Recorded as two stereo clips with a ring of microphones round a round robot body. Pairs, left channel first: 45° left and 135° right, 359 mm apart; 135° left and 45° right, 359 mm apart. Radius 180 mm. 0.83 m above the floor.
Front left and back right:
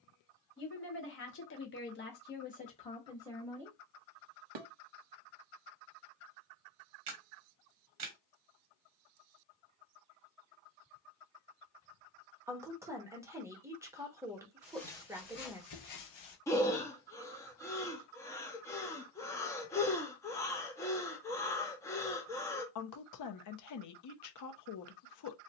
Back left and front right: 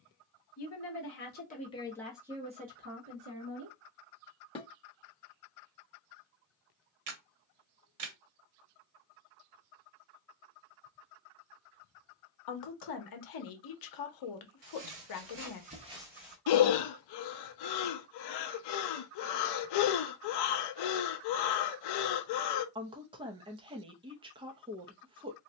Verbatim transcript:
You remember the hatchet that we buried last year with such pomp and ceremony? Uncle Clem and Henny each caught hold of a foot of Raggedy Ann. Uncle Clem and Henny each caught hold of a foot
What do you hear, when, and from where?
0.6 s a woman speaking: 95° left, 1.5 m; by 3.8 s 40° right, 1.3 m
4.5 s dishes clattering: 150° right, 0.7 m
7.1 s a camera shutter: 85° right, 0.7 m
12.5 s a woman speaking: 145° left, 0.9 m
14.6 s footsteps: 50° right, 1.2 m; by 16.4 s 45° left, 1.3 m
16.5 s breathing: 125° left, 0.5 m
22.8 s a woman speaking: 30° left, 0.6 m